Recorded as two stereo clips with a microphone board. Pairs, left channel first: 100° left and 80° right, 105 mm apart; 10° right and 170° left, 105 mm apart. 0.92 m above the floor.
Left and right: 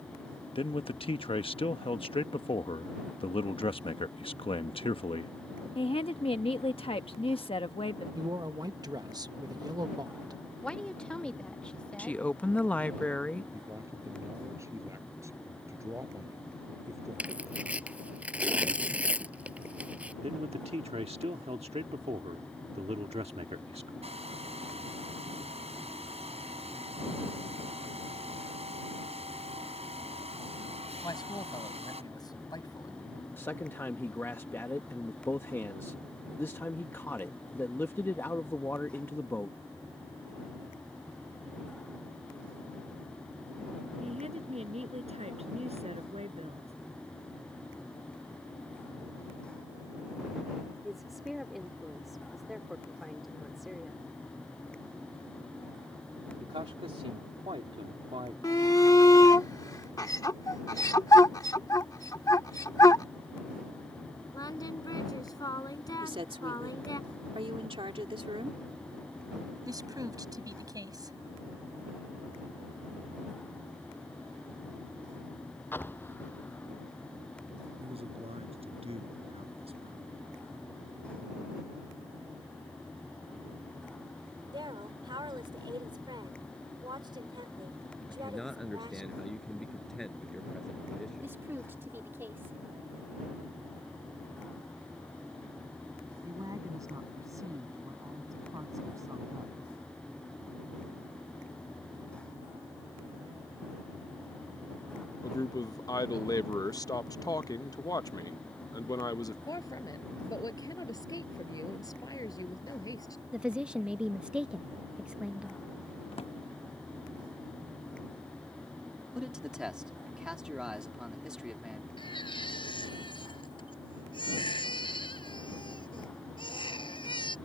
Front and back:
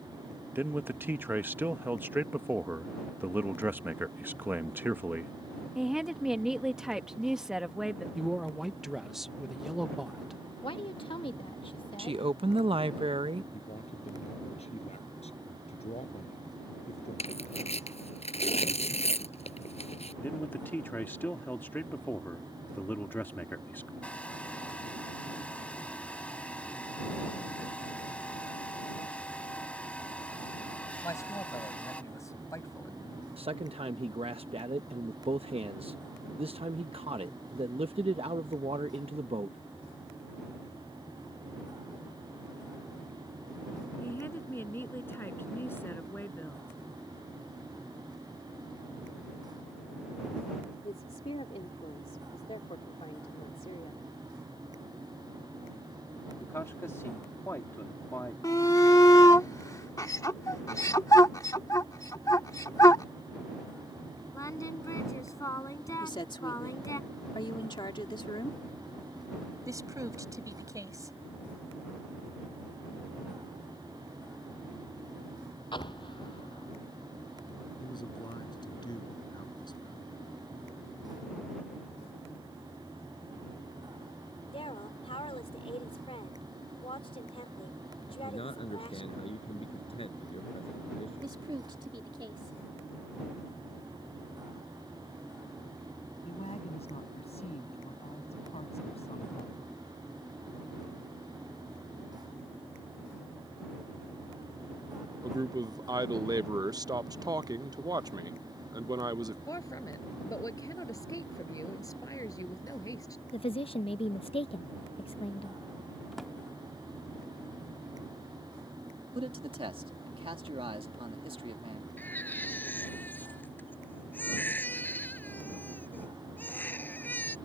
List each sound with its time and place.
0.6 s a man speaking: 100° left
5.8 s a woman speaking: 85° left
8.2 s a man speaking: 105° right
10.6 s a woman speaking: 20° left
12.0 s a woman speaking: 175° left
13.5 s a man speaking: 15° right
17.2 s tearing paper: straight ahead
20.2 s a man speaking: 85° right
24.0 s a hair dryer: 90° right
31.0 s a man speaking: 50° left
33.4 s a man speaking: 165° left
44.0 s a woman speaking: 80° right
50.8 s a woman speaking: 10° left
56.4 s a man speaking: 75° right
58.4 s a shout: 45° left
64.3 s singing: 45° left
66.0 s a woman speaking: 50° right
69.7 s a woman speaking: 135° right
75.7 s an explosion: 30° left
77.8 s a man speaking: 55° right
84.5 s a woman speaking: 35° right
88.1 s a man speaking: 15° left
91.2 s a woman speaking: 145° right
96.2 s a man speaking: 20° right
105.2 s a man speaking: 135° left
109.5 s a woman speaking: 45° left
113.3 s a woman speaking: straight ahead
116.1 s a drawer: 80° left
119.2 s a man speaking: 160° right
122.0 s a baby crying: 60° left